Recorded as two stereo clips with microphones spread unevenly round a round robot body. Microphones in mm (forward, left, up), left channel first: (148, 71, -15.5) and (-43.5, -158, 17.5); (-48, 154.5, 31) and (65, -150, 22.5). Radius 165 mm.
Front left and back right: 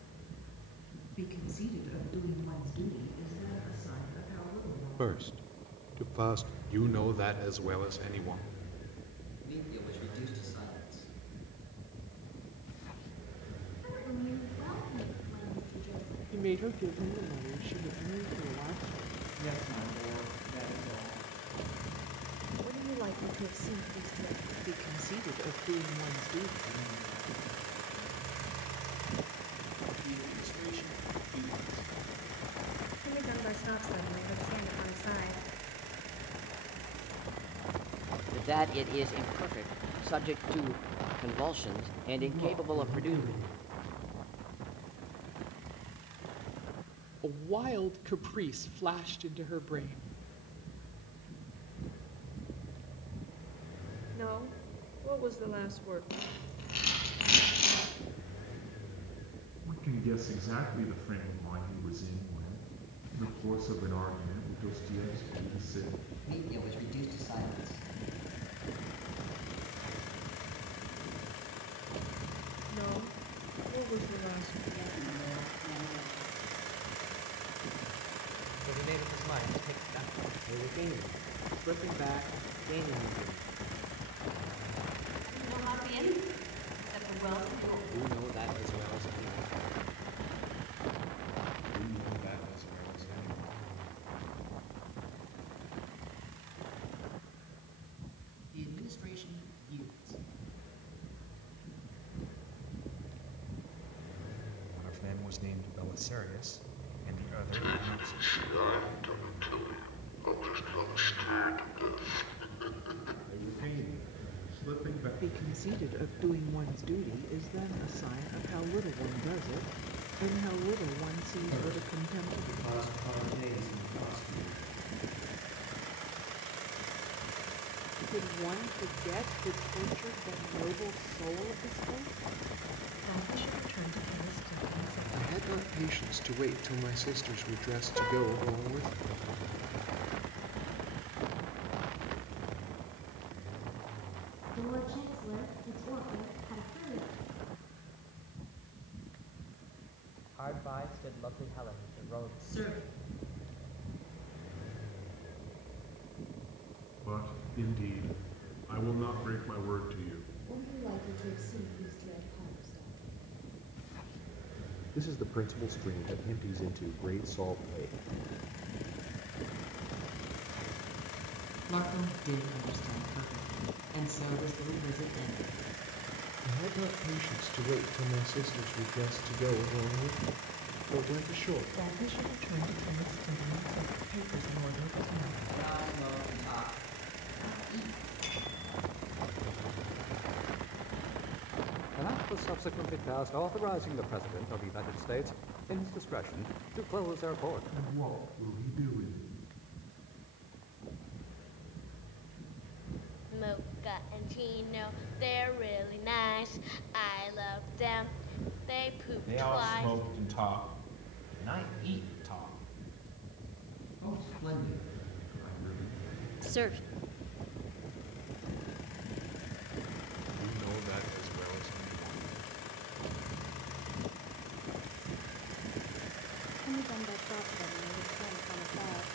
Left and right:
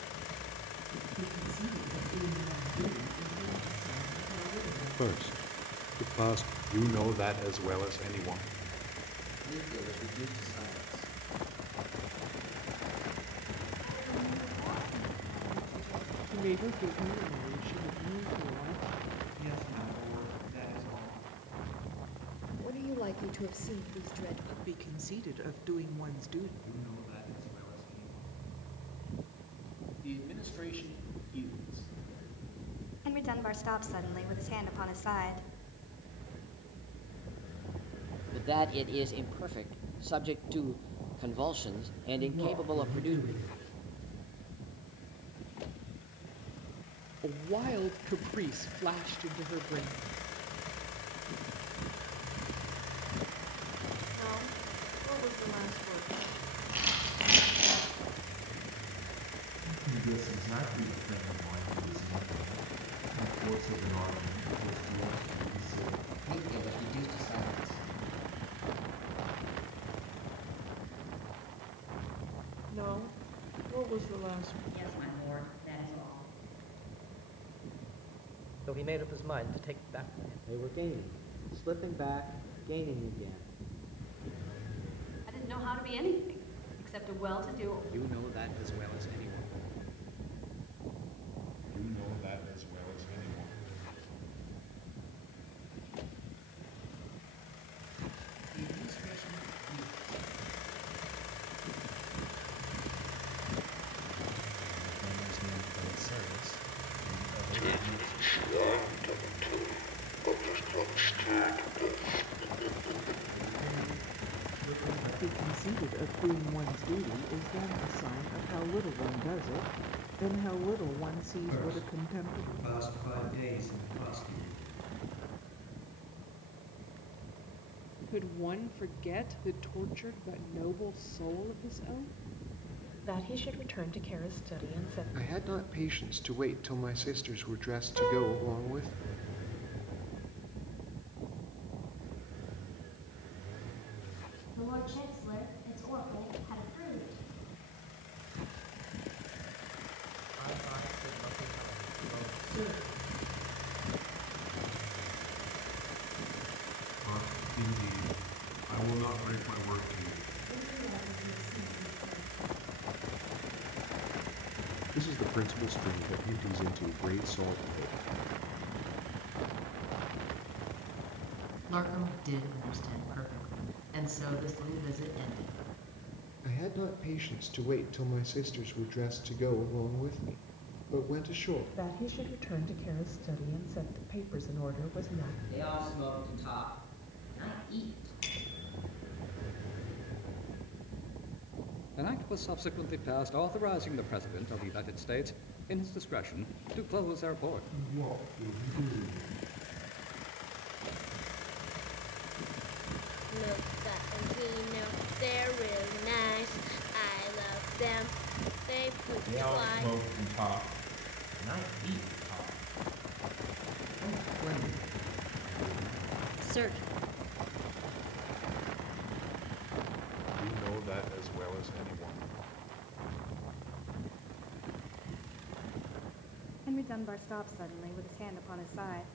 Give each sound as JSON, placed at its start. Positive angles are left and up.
{"t": 1.2, "sound": "a woman speaking", "azimuth_deg": -10, "distance_m": 4.5}
{"t": 5.0, "sound": "a man speaking", "azimuth_deg": 160, "distance_m": 0.7}
{"t": 6.7, "sound": "a man speaking", "azimuth_deg": -155, "distance_m": 1.5}
{"t": 9.4, "sound": "a man speaking", "azimuth_deg": 20, "distance_m": 7.0}
{"t": 13.8, "sound": "a woman speaking", "azimuth_deg": 100, "distance_m": 5.0}
{"t": 16.3, "sound": "a woman speaking", "azimuth_deg": -75, "distance_m": 1.1}
{"t": 19.4, "sound": "a woman speaking", "azimuth_deg": -30, "distance_m": 8.5}
{"t": 22.6, "sound": "a woman speaking", "azimuth_deg": 175, "distance_m": 1.7}
{"t": 24.7, "sound": "a woman speaking", "azimuth_deg": -75, "distance_m": 1.2}
{"t": 26.6, "sound": "a man speaking", "azimuth_deg": 70, "distance_m": 6.5}
{"t": 30.0, "sound": "a man speaking", "azimuth_deg": -165, "distance_m": 3.5}
{"t": 33.0, "sound": "a woman speaking", "azimuth_deg": 100, "distance_m": 1.5}
{"t": 38.3, "sound": "a man speaking", "azimuth_deg": -35, "distance_m": 0.7}
{"t": 42.2, "sound": "a man speaking", "azimuth_deg": -105, "distance_m": 5.0}
{"t": 47.2, "sound": "a woman speaking", "azimuth_deg": -75, "distance_m": 0.9}
{"t": 54.1, "sound": "a woman speaking", "azimuth_deg": -70, "distance_m": 1.8}
{"t": 56.1, "sound": "a rattle", "azimuth_deg": 15, "distance_m": 7.5}
{"t": 59.6, "sound": "a man speaking", "azimuth_deg": -85, "distance_m": 4.0}
{"t": 66.3, "sound": "a man speaking", "azimuth_deg": 50, "distance_m": 3.5}
{"t": 72.7, "sound": "a woman speaking", "azimuth_deg": 0, "distance_m": 1.9}
{"t": 74.7, "sound": "a woman speaking", "azimuth_deg": 125, "distance_m": 7.5}
{"t": 78.7, "sound": "a man speaking", "azimuth_deg": -150, "distance_m": 1.8}
{"t": 80.5, "sound": "a man speaking", "azimuth_deg": -140, "distance_m": 1.5}
{"t": 85.3, "sound": "a woman speaking", "azimuth_deg": -160, "distance_m": 4.0}
{"t": 87.9, "sound": "a man speaking", "azimuth_deg": -65, "distance_m": 1.3}
{"t": 91.7, "sound": "a man speaking", "azimuth_deg": -5, "distance_m": 3.5}
{"t": 98.5, "sound": "a man speaking", "azimuth_deg": 175, "distance_m": 4.0}
{"t": 104.7, "sound": "a man speaking", "azimuth_deg": -130, "distance_m": 1.8}
{"t": 107.5, "sound": "laughter", "azimuth_deg": 50, "distance_m": 1.9}
{"t": 113.3, "sound": "a man speaking", "azimuth_deg": -85, "distance_m": 7.5}
{"t": 115.2, "sound": "a woman speaking", "azimuth_deg": -170, "distance_m": 0.8}
{"t": 121.5, "sound": "a man speaking", "azimuth_deg": 75, "distance_m": 8.5}
{"t": 128.1, "sound": "a woman speaking", "azimuth_deg": 125, "distance_m": 0.8}
{"t": 133.1, "sound": "a woman speaking", "azimuth_deg": 25, "distance_m": 2.0}
{"t": 135.2, "sound": "a man speaking", "azimuth_deg": -145, "distance_m": 1.4}
{"t": 138.0, "sound": "a piano", "azimuth_deg": -35, "distance_m": 9.0}
{"t": 144.6, "sound": "a woman speaking", "azimuth_deg": 130, "distance_m": 5.5}
{"t": 150.3, "sound": "a man speaking", "azimuth_deg": -30, "distance_m": 2.0}
{"t": 152.4, "sound": "a woman speaking", "azimuth_deg": 5, "distance_m": 5.0}
{"t": 157.1, "sound": "a man speaking", "azimuth_deg": 135, "distance_m": 4.0}
{"t": 160.4, "sound": "a woman speaking", "azimuth_deg": -55, "distance_m": 10.0}
{"t": 164.9, "sound": "a man speaking", "azimuth_deg": 115, "distance_m": 0.8}
{"t": 171.7, "sound": "a woman speaking", "azimuth_deg": -20, "distance_m": 4.5}
{"t": 176.4, "sound": "a man speaking", "azimuth_deg": 170, "distance_m": 1.4}
{"t": 181.8, "sound": "a woman speaking", "azimuth_deg": -170, "distance_m": 1.7}
{"t": 185.5, "sound": "a man speaking", "azimuth_deg": 65, "distance_m": 9.5}
{"t": 188.2, "sound": "a bicycle bell", "azimuth_deg": 75, "distance_m": 10.0}
{"t": 192.0, "sound": "a man speaking", "azimuth_deg": 105, "distance_m": 0.9}
{"t": 197.7, "sound": "a man speaking", "azimuth_deg": -120, "distance_m": 4.0}
{"t": 203.3, "sound": "singing", "azimuth_deg": 50, "distance_m": 0.7}
{"t": 209.3, "sound": "a man speaking", "azimuth_deg": -135, "distance_m": 3.0}
{"t": 214.0, "sound": "a man speaking", "azimuth_deg": 15, "distance_m": 8.5}
{"t": 216.4, "sound": "a woman speaking", "azimuth_deg": -100, "distance_m": 1.0}
{"t": 220.4, "sound": "a man speaking", "azimuth_deg": -160, "distance_m": 1.6}
{"t": 226.7, "sound": "a woman speaking", "azimuth_deg": 30, "distance_m": 1.0}